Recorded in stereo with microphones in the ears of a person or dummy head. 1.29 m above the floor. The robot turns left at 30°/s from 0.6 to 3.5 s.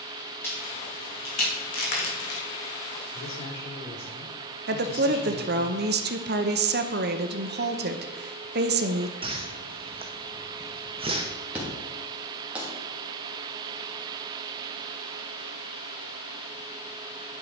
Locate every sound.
0.4 s a crack: 15° left (ahead or behind), 2 m; by 2.4 s 65° left (ahead or behind), 2 m
3.1 s a man speaking: 50° left (ahead or behind), 3.5 m; by 5.7 s 40° left (ahead or behind), 3.5 m
4.7 s a woman speaking: 50° right (ahead or behind), 0.7 m
9.2 s a whoosh: 25° right (ahead or behind), 0.7 m
11.6 s an explosion: 5° right (ahead or behind), 2.5 m